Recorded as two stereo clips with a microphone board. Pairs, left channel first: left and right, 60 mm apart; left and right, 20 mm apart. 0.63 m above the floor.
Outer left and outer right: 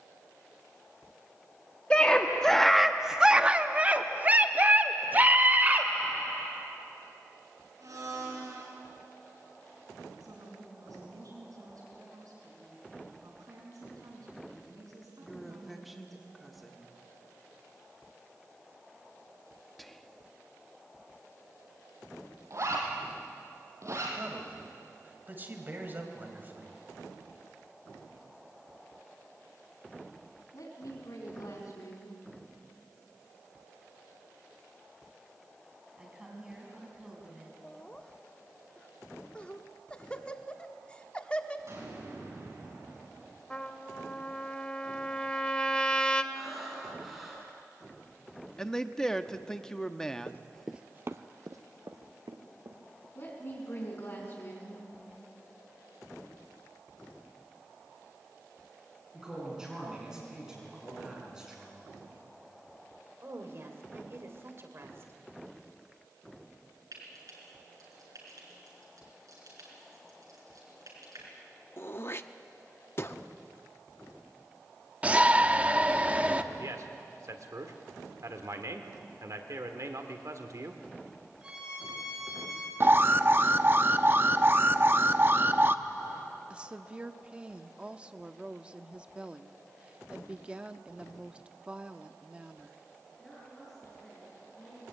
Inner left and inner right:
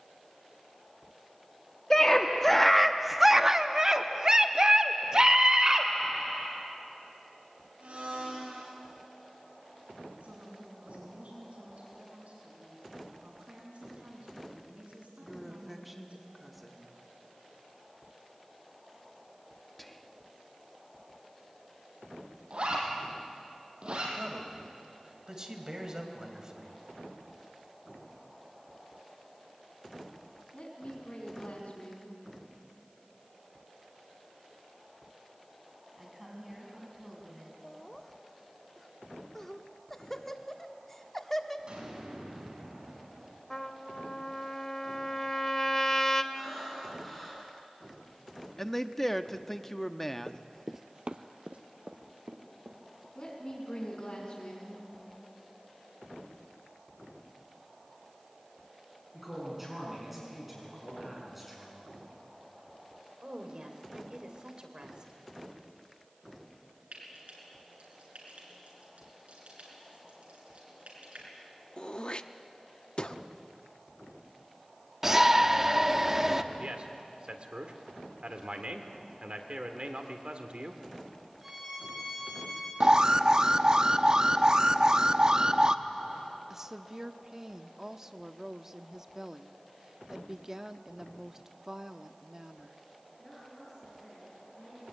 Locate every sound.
1.9 s a scream: 20° left (ahead or behind), 1.1 m; by 5.9 s 30° right (ahead or behind), 2.5 m
7.8 s a blender: 75° right (ahead or behind), 6 m
10.2 s a woman speaking: 80° right, 7 m
15.2 s a woman speaking: 5° right (ahead or behind), 1.9 m
19.8 s whispering: 5° left (ahead or behind), 0.7 m
22.5 s a zipper: 50° right (ahead or behind), 4.5 m
24.1 s a man speaking: 30° right (ahead or behind), 3 m
30.5 s a woman speaking: 65° left (ahead or behind), 4.5 m
36.0 s a woman speaking: 10° right (ahead or behind), 4.5 m
37.6 s laughter: 15° left (ahead or behind), 1.2 m
41.7 s an explosion: 50° right (ahead or behind), 6.5 m
43.5 s a trumpet: 20° left (ahead or behind), 0.9 m
46.3 s breathing: 5° right (ahead or behind), 6.5 m
48.6 s a man speaking: 10° left (ahead or behind), 0.8 m
50.3 s running footsteps: 45° left (ahead or behind), 0.8 m; by 53.0 s 75° right (ahead or behind), 3.5 m
53.1 s a woman speaking: 40° left (ahead or behind), 5.5 m
59.1 s a man speaking: 10° right (ahead or behind), 6.5 m
63.2 s a woman speaking: 45° right (ahead or behind), 3 m
66.9 s frying: 75° right (ahead or behind), 5.5 m
71.8 s throat clearing: 45° left (ahead or behind), 0.7 m
75.0 s a shout: 20° right (ahead or behind), 0.9 m
76.6 s a man speaking: 60° right (ahead or behind), 1.9 m
81.4 s a violin: 15° right (ahead or behind), 5.5 m
82.8 s an alarm: 35° right (ahead or behind), 0.6 m
86.5 s a woman speaking: 20° right (ahead or behind), 0.8 m
93.2 s a woman speaking: 5° left (ahead or behind), 8 m